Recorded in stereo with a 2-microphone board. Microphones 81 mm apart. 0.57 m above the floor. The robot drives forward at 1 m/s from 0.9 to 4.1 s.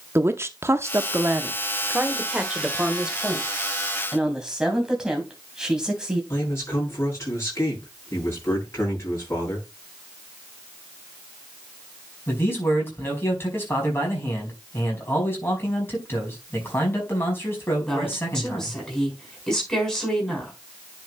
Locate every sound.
0.1 s a woman speaking: 30° right (ahead or behind), 0.8 m; by 6.2 s 5° right (ahead or behind), 3.5 m
6.3 s a man speaking: 35° left (ahead or behind), 7 m
12.3 s a man speaking: 30° left (ahead or behind), 5 m
17.8 s a woman speaking: 10° left (ahead or behind), 5.5 m